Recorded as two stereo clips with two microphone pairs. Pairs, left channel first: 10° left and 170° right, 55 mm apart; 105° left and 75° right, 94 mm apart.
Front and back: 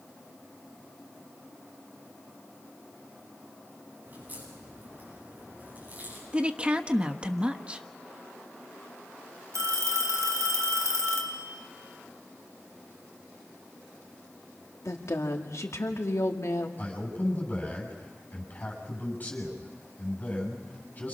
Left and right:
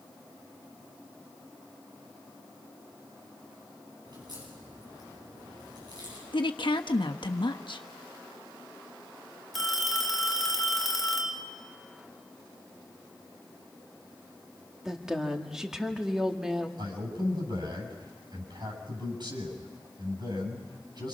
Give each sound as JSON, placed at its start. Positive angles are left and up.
{"t": 4.1, "sound": "a crack", "azimuth_deg": -110, "distance_m": 10.0}
{"t": 6.3, "sound": "a woman speaking", "azimuth_deg": 125, "distance_m": 1.3}
{"t": 9.5, "sound": "a phone ringing", "azimuth_deg": -170, "distance_m": 3.5}
{"t": 14.8, "sound": "a woman speaking", "azimuth_deg": 10, "distance_m": 2.0}
{"t": 16.8, "sound": "a man speaking", "azimuth_deg": -45, "distance_m": 8.0}